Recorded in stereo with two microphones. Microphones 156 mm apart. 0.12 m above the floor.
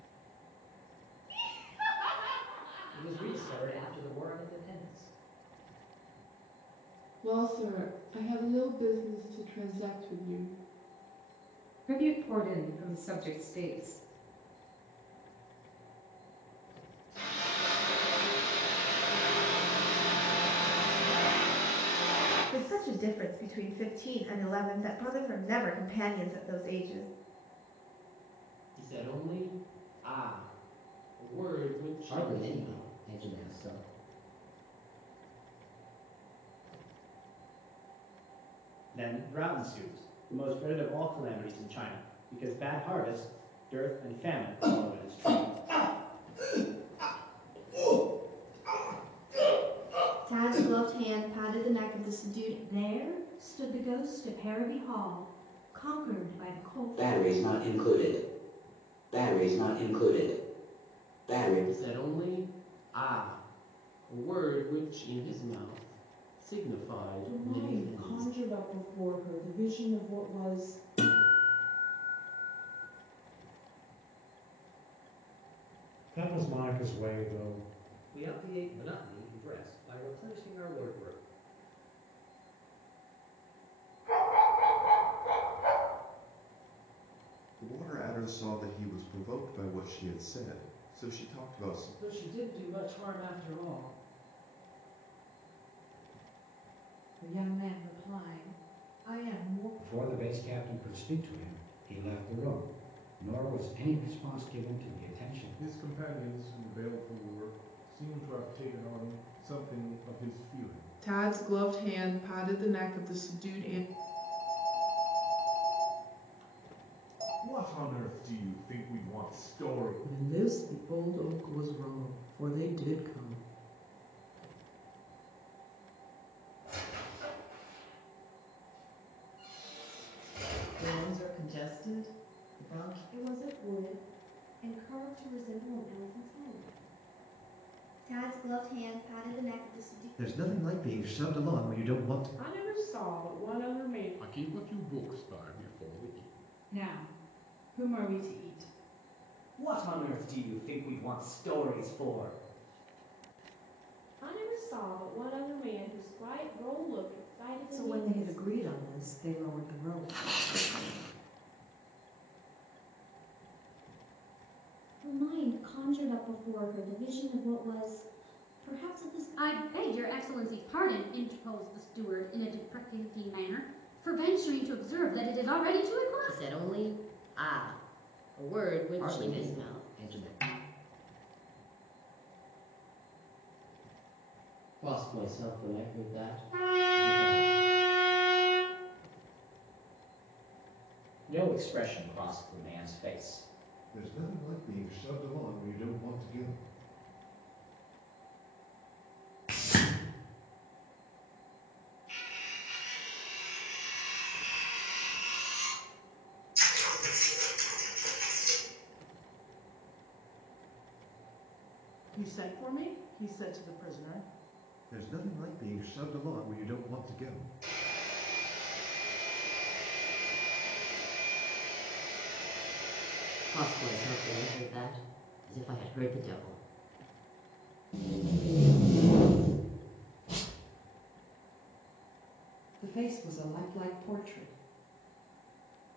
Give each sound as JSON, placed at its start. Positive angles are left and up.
{"t": 1.3, "sound": "laughter", "side_deg": 20, "distance_m": 1.1}
{"t": 2.9, "sound": "a man speaking", "side_deg": 55, "distance_m": 3.0}
{"t": 7.2, "sound": "a woman speaking", "side_deg": -45, "distance_m": 1.9}
{"t": 11.9, "sound": "a woman speaking", "side_deg": -5, "distance_m": 2.0}
{"t": 17.1, "sound": "sawing", "side_deg": 60, "distance_m": 3.0}
{"t": 22.5, "sound": "a woman speaking", "side_deg": 20, "distance_m": 1.6}
{"t": 28.8, "sound": "a woman speaking", "side_deg": -65, "distance_m": 3.0}
{"t": 32.1, "sound": "a man speaking", "side_deg": -25, "distance_m": 2.0}
{"t": 38.9, "sound": "a man speaking", "side_deg": -10, "distance_m": 2.5}
{"t": 44.6, "sound": "a shout", "side_deg": 10, "distance_m": 3.0}
{"t": 50.3, "sound": "a woman speaking", "side_deg": -35, "distance_m": 1.4}
{"t": 52.6, "sound": "a woman speaking", "side_deg": -25, "distance_m": 1.7}
{"t": 57.0, "sound": "breathing", "side_deg": 40, "distance_m": 2.5}
{"t": 61.7, "sound": "a woman speaking", "side_deg": 25, "distance_m": 1.4}
{"t": 67.3, "sound": "a woman speaking", "side_deg": -20, "distance_m": 3.5}
{"t": 71.0, "sound": "a guitar", "side_deg": 45, "distance_m": 0.9}
{"t": 76.2, "sound": "a man speaking", "side_deg": -55, "distance_m": 1.9}
{"t": 78.1, "sound": "a man speaking", "side_deg": -35, "distance_m": 1.9}
{"t": 84.1, "sound": "a dog barking", "side_deg": 60, "distance_m": 4.0}
{"t": 87.6, "sound": "a man speaking", "side_deg": 20, "distance_m": 1.4}
{"t": 92.0, "sound": "a woman speaking", "side_deg": -30, "distance_m": 1.6}
{"t": 97.2, "sound": "a woman speaking", "side_deg": -30, "distance_m": 1.7}
{"t": 99.8, "sound": "a man speaking", "side_deg": -55, "distance_m": 2.5}
{"t": 105.6, "sound": "a man speaking", "side_deg": -25, "distance_m": 1.2}
{"t": 111.0, "sound": "a woman speaking", "side_deg": 5, "distance_m": 1.5}
{"t": 113.9, "sound": "a phone ringing", "side_deg": -45, "distance_m": 1.1}
{"t": 117.4, "sound": "a man speaking", "side_deg": 20, "distance_m": 1.6}
{"t": 120.0, "sound": "a woman speaking", "side_deg": -20, "distance_m": 1.2}
{"t": 126.7, "sound": "a squeak", "side_deg": -65, "distance_m": 3.5}
{"t": 130.8, "sound": "a woman speaking", "side_deg": 60, "distance_m": 3.0}
{"t": 133.1, "sound": "a woman speaking", "side_deg": -50, "distance_m": 2.5}
{"t": 138.1, "sound": "a woman speaking", "side_deg": -55, "distance_m": 1.8}
{"t": 140.2, "sound": "a man speaking", "side_deg": 5, "distance_m": 1.4}
{"t": 142.4, "sound": "a woman speaking", "side_deg": 10, "distance_m": 1.9}
{"t": 144.2, "sound": "a man speaking", "side_deg": 5, "distance_m": 1.2}
{"t": 146.7, "sound": "a woman speaking", "side_deg": -55, "distance_m": 2.5}
{"t": 149.6, "sound": "a man speaking", "side_deg": 70, "distance_m": 3.5}
{"t": 154.2, "sound": "a woman speaking", "side_deg": -25, "distance_m": 3.0}
{"t": 157.7, "sound": "a woman speaking", "side_deg": -15, "distance_m": 1.6}
{"t": 160.1, "sound": "a sneeze", "side_deg": 0, "distance_m": 1.1}
{"t": 165.0, "sound": "a woman speaking", "side_deg": -40, "distance_m": 1.5}
{"t": 169.4, "sound": "a woman speaking", "side_deg": 20, "distance_m": 1.2}
{"t": 176.3, "sound": "a woman speaking", "side_deg": 0, "distance_m": 1.4}
{"t": 179.0, "sound": "a man speaking", "side_deg": -10, "distance_m": 1.3}
{"t": 180.4, "sound": "a snare drum", "side_deg": 15, "distance_m": 1.4}
{"t": 184.8, "sound": "a woman speaking", "side_deg": -50, "distance_m": 2.5}
{"t": 186.5, "sound": "a trumpet", "side_deg": -60, "distance_m": 2.5}
{"t": 191.3, "sound": "a man speaking", "side_deg": -70, "distance_m": 3.0}
{"t": 193.9, "sound": "a man speaking", "side_deg": 55, "distance_m": 2.5}
{"t": 199.5, "sound": "a whoosh", "side_deg": 65, "distance_m": 1.8}
{"t": 202.1, "sound": "cutlery clinking", "side_deg": 45, "distance_m": 1.4}
{"t": 206.6, "sound": "scissors", "side_deg": -70, "distance_m": 1.7}
{"t": 212.2, "sound": "a woman speaking", "side_deg": 25, "distance_m": 1.1}
{"t": 214.9, "sound": "a man speaking", "side_deg": -15, "distance_m": 1.3}
{"t": 217.6, "sound": "a hair dryer", "side_deg": -65, "distance_m": 3.5}
{"t": 223.5, "sound": "a woman speaking", "side_deg": 10, "distance_m": 1.6}
{"t": 227.9, "sound": "tape being pulled", "side_deg": 40, "distance_m": 2.0}
{"t": 232.8, "sound": "a woman speaking", "side_deg": 60, "distance_m": 3.0}